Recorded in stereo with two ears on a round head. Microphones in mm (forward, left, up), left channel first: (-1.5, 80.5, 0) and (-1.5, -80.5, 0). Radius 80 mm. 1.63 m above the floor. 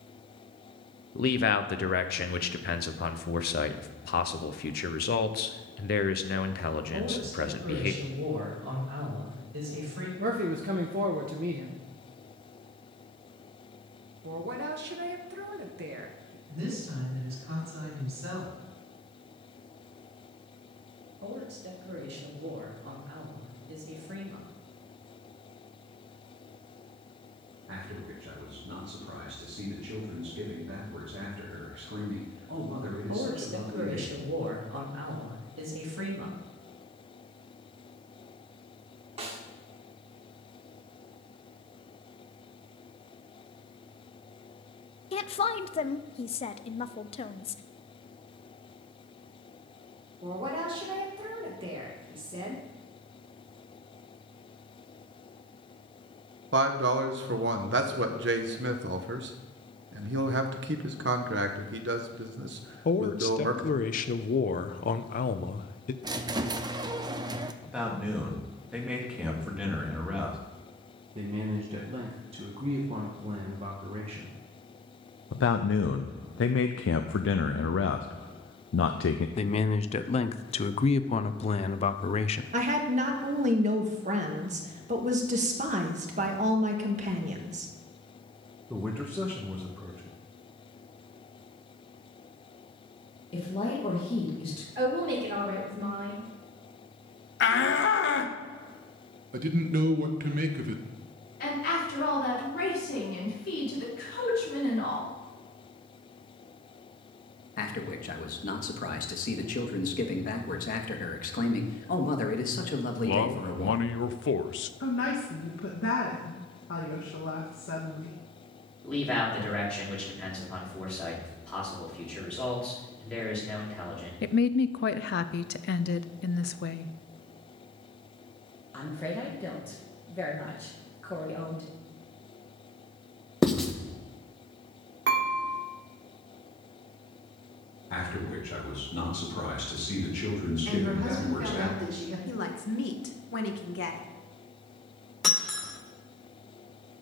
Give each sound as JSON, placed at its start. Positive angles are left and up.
{"t": 1.1, "sound": "a man speaking", "side_deg": 55, "distance_m": 0.9}
{"t": 6.9, "sound": "a man speaking", "side_deg": -85, "distance_m": 5.0}
{"t": 10.2, "sound": "a man speaking", "side_deg": -50, "distance_m": 1.0}
{"t": 14.2, "sound": "a woman speaking", "side_deg": -65, "distance_m": 1.1}
{"t": 16.5, "sound": "a woman speaking", "side_deg": -90, "distance_m": 5.0}
{"t": 21.2, "sound": "a man speaking", "side_deg": -65, "distance_m": 2.5}
{"t": 27.7, "sound": "a man speaking", "side_deg": -70, "distance_m": 2.5}
{"t": 33.1, "sound": "a man speaking", "side_deg": -80, "distance_m": 3.0}
{"t": 39.2, "sound": "a snare drum", "side_deg": -35, "distance_m": 1.4}
{"t": 45.1, "sound": "a woman speaking", "side_deg": 35, "distance_m": 0.5}
{"t": 50.2, "sound": "a woman speaking", "side_deg": -30, "distance_m": 2.5}
{"t": 56.5, "sound": "a man speaking", "side_deg": -70, "distance_m": 1.1}
{"t": 62.9, "sound": "a man speaking", "side_deg": 45, "distance_m": 0.6}
{"t": 66.0, "sound": "a squeak", "side_deg": -25, "distance_m": 0.6}
{"t": 67.6, "sound": "a man speaking", "side_deg": -5, "distance_m": 2.5}
{"t": 71.2, "sound": "a man speaking", "side_deg": -35, "distance_m": 1.2}
{"t": 75.3, "sound": "a man speaking", "side_deg": 75, "distance_m": 0.6}
{"t": 79.4, "sound": "a man speaking", "side_deg": 35, "distance_m": 0.6}
{"t": 82.5, "sound": "a woman speaking", "side_deg": -40, "distance_m": 1.6}
{"t": 88.7, "sound": "a man speaking", "side_deg": -5, "distance_m": 1.1}
{"t": 93.3, "sound": "a woman speaking", "side_deg": 30, "distance_m": 2.0}
{"t": 94.8, "sound": "a woman speaking", "side_deg": -50, "distance_m": 3.5}
{"t": 97.4, "sound": "a shout", "side_deg": 70, "distance_m": 1.1}
{"t": 99.3, "sound": "a man speaking", "side_deg": -50, "distance_m": 1.0}
{"t": 101.4, "sound": "a woman speaking", "side_deg": 55, "distance_m": 4.5}
{"t": 107.6, "sound": "a man speaking", "side_deg": 50, "distance_m": 1.5}
{"t": 113.0, "sound": "a man speaking", "side_deg": 70, "distance_m": 0.6}
{"t": 114.8, "sound": "a woman speaking", "side_deg": 75, "distance_m": 1.7}
{"t": 118.8, "sound": "a man speaking", "side_deg": 5, "distance_m": 4.0}
{"t": 124.2, "sound": "a woman speaking", "side_deg": 60, "distance_m": 0.6}
{"t": 128.7, "sound": "a woman speaking", "side_deg": 10, "distance_m": 1.7}
{"t": 133.4, "sound": "writing", "side_deg": 0, "distance_m": 1.0}
{"t": 135.1, "sound": "dishes clattering", "side_deg": -70, "distance_m": 2.5}
{"t": 137.9, "sound": "a man speaking", "side_deg": 45, "distance_m": 5.0}
{"t": 140.7, "sound": "a woman speaking", "side_deg": -60, "distance_m": 4.5}
{"t": 142.3, "sound": "a woman speaking", "side_deg": 65, "distance_m": 1.5}
{"t": 145.2, "sound": "breaking glass", "side_deg": 0, "distance_m": 2.5}